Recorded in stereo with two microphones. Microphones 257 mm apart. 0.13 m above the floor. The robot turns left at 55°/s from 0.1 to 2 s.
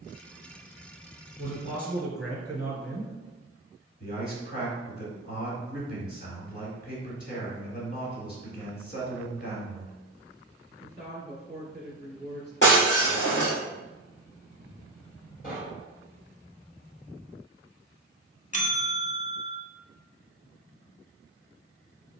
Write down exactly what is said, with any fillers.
Was it possible that Grant could not win? The ice cracked with an odd ripping sound like paper tearing, and the Nautilus began settling downward. He thought of a forfeited rewards.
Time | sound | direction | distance
1.4 | a man speaking | 35° left | 1.5 m
4.0 | a man speaking | 35° left (ahead or behind) | 1.7 m
10.8 | a woman speaking | 25° left (ahead or behind) | 1.7 m
12.6 | breaking glass | 45° left (ahead or behind) | 1.6 m
15.4 | knocking | 35° left (ahead or behind) | 1.5 m
18.5 | a bell | 30° left (ahead or behind) | 0.6 m